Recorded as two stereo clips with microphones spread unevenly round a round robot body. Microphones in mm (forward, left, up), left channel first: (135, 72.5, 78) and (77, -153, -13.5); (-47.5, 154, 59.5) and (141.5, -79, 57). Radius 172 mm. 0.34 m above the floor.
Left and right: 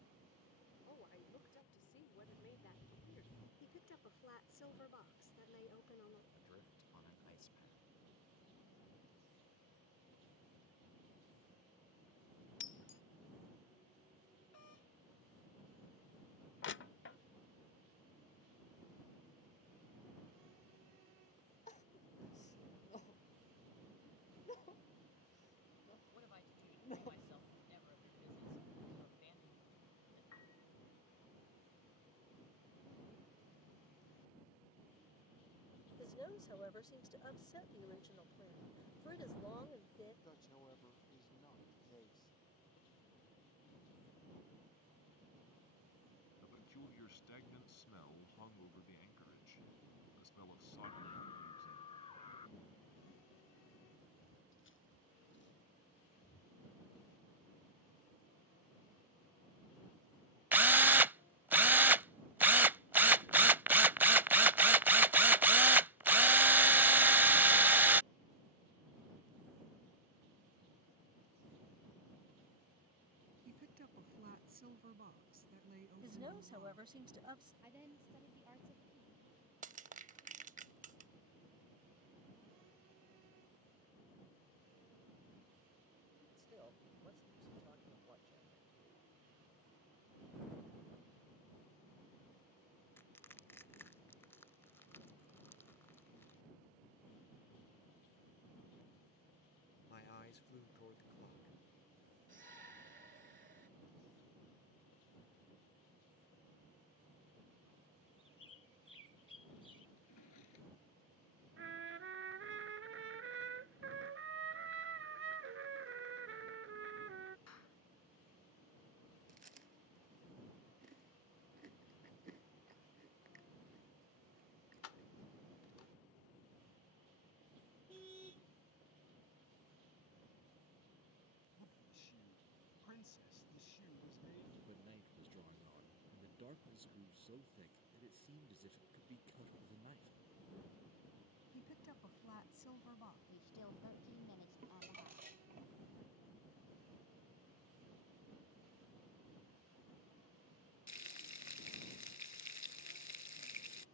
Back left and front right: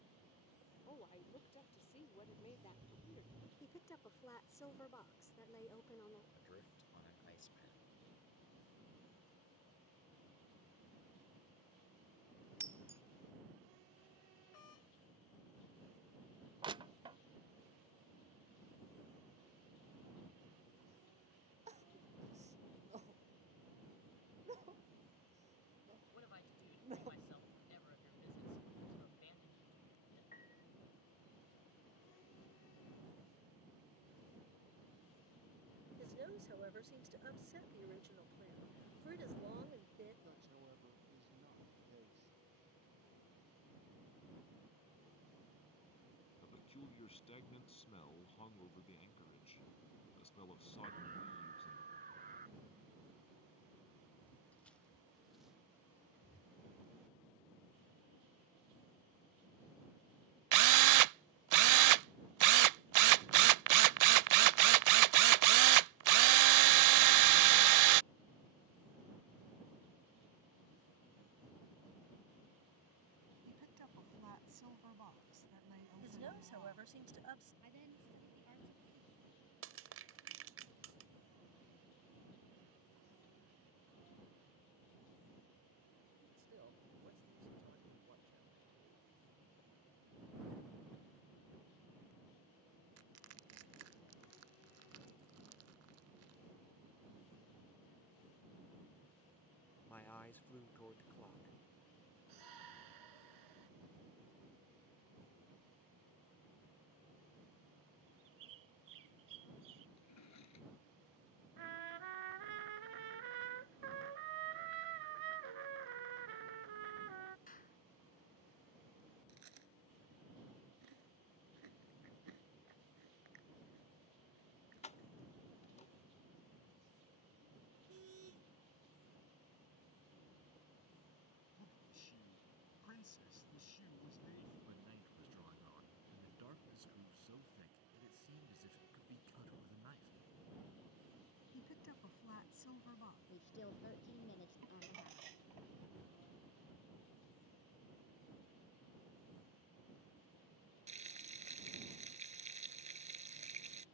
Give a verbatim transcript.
Oh, I looked up to see what had made that thunder. He picked up a flat silver box that lay open on the... Adrift on an ice pack. What have I to do to make myself ever of your business to abandon you? His nose, however, seems to upset the original plan, for it is long and thin. Such, however, is not the case. A peculiar stagnant smell hung over the anchorage, a smell of sodden leaves and silver box that lay open. His nose, however, seems to ups. I then studied the arts of painting. Still, what's the use of talking of what, Jack? My eyes flew toward the clock. Princess, the shoe was made. But night was drawing on, and the darkness grew so thick that it seemed as if it could be cut with a knife. He picked up a flat silver box. It's still thirteen minutes and a half.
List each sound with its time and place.
0.9 s a woman speaking: 85° left
2.3 s an alarm clock: 25° left
3.6 s a woman speaking: 55° left
6.3 s a man speaking: 85° left
12.6 s breaking glass: 25° left
14.5 s a doorbell: 120° left
16.6 s crushing: 20° left
21.7 s crying: 15° left
26.1 s a man speaking: 95° left
30.3 s a piano: 65° left
36.0 s a woman speaking: 15° right
40.2 s a man speaking: 5° left
46.4 s a man speaking: 60° left
50.8 s a scream: 10° left
54.2 s footsteps: 45° left; by 56.6 s 30° left
60.5 s a drill: 30° right
73.5 s a woman speaking: 65° right
76.0 s a woman speaking: 45° right
77.6 s a woman speaking: 25° right
79.6 s crushing: 85° right
86.3 s a man speaking: 35° right
93.0 s crushing: 20° right
99.9 s a man speaking: 55° left
102.3 s a shout: 55° right
108.0 s a bird: 40° right
110.0 s a drawer: 100° left
111.6 s a trumpet: 60° right
117.5 s a clap: 65° left
119.3 s chewing: 50° right
124.8 s keys jangling: 70° left
127.9 s a car horn: 10° right
131.6 s a man speaking: 95° left
134.7 s a man speaking: 45° right
141.5 s a woman speaking: 85° left
143.3 s a woman speaking: 75° left
144.6 s crumpling: 50° right
150.9 s frying: 15° left